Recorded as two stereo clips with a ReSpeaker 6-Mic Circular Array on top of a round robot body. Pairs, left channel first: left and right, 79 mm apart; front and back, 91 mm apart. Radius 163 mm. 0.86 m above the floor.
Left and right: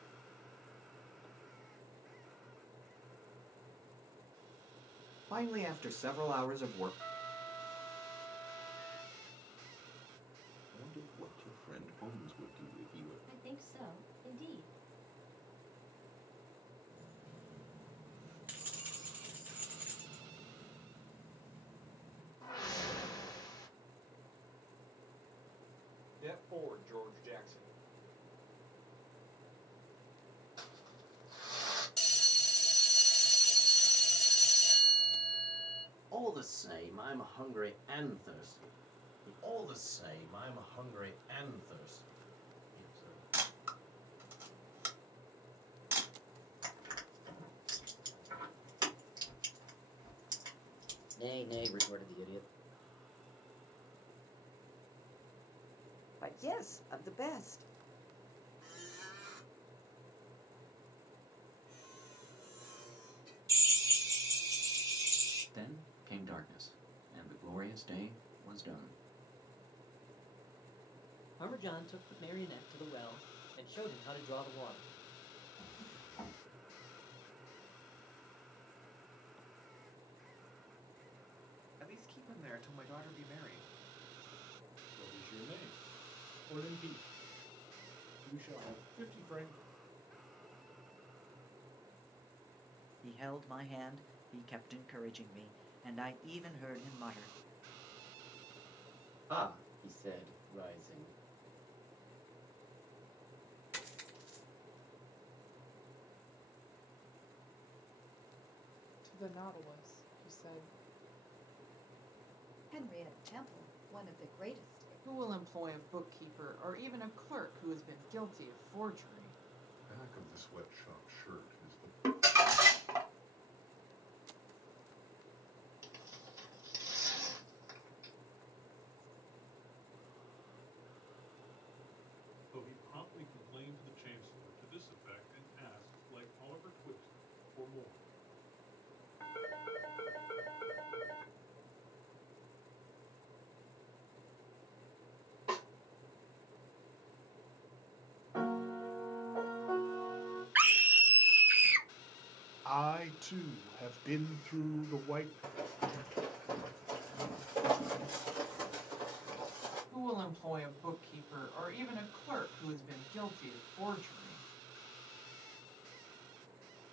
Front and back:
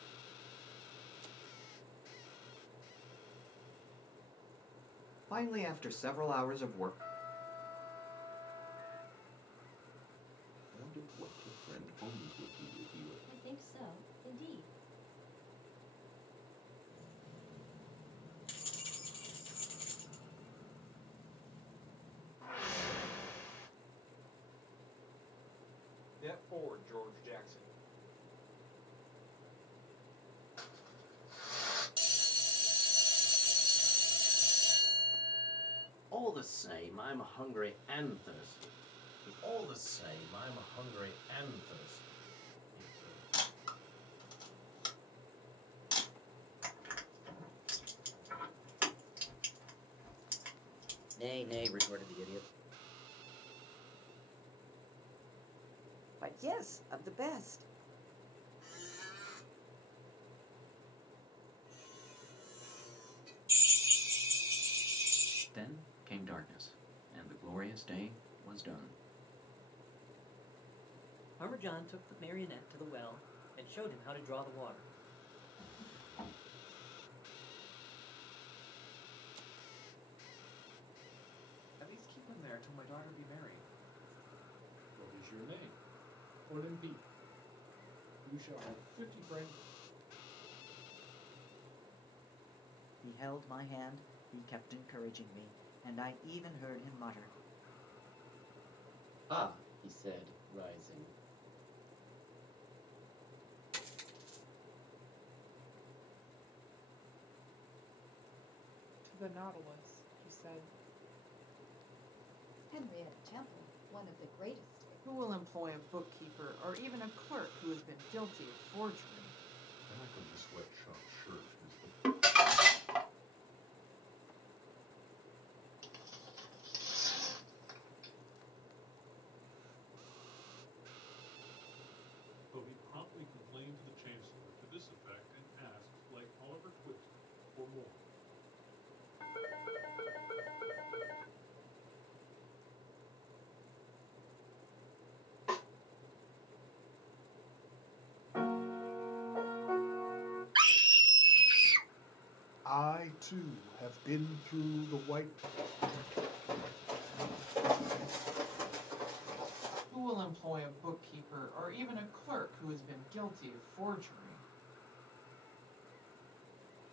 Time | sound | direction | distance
5.3 | a man speaking | 60° right | 0.8 m
7.0 | a trumpet | 165° left | 1.1 m
10.7 | a man speaking | 155° right | 0.8 m
13.3 | a woman speaking | 30° right | 1.3 m
16.9 | keys jangling | 20° right | 0.6 m
22.4 | a whoosh | 65° left | 0.7 m
26.2 | a man speaking | 50° right | 1.2 m
30.6 | crumpling | 70° right | 0.6 m
32.0 | a bell | 175° left | 1.4 m
36.1 | a man speaking | 65° right | 0.8 m
39.4 | a man speaking | 135° right | 1.7 m
43.3 | a camera shutter | 30° right | 1.2 m
46.6 | crushing | 110° right | 1.2 m
51.2 | a man speaking | 90° left | 0.6 m
56.2 | a woman speaking | 130° left | 0.5 m
58.6 | a squeak | 100° right | 0.9 m
63.5 | a drill | 125° right | 1.8 m
65.5 | a man speaking | 105° right | 1.0 m
71.4 | a man speaking | 65° left | 0.7 m
75.6 | a drawer | 40° left | 1.0 m
81.8 | a man speaking | 15° right | 1.0 m
85.0 | a man speaking | 155° right | 1.1 m
88.6 | a gunshot | 80° right | 1.3 m
93.0 | a man speaking | straight ahead | 0.6 m
99.3 | a woman speaking | 150° right | 1.5 m
103.7 | a dropped coin | 155° right | 0.9 m
109.0 | a woman speaking | 115° left | 0.7 m
112.7 | a woman speaking | 5° left | 0.7 m
115.0 | a woman speaking | 125° right | 0.5 m
119.8 | a man speaking | 140° right | 1.6 m
122.0 | crumpling | 105° right | 1.2 m
125.8 | tearing paper | 135° right | 1.3 m
132.5 | a man speaking | 150° right | 1.7 m
139.2 | a phone ringing | 30° left | 0.8 m
145.5 | a snare drum | 90° right | 0.9 m
148.3 | a piano | 120° right | 1.8 m
150.6 | a scream | 155° right | 0.5 m
152.7 | a man speaking | straight ahead | 0.7 m
155.4 | running footsteps | 30° left | 0.9 m
159.9 | a woman speaking | 160° right | 1.6 m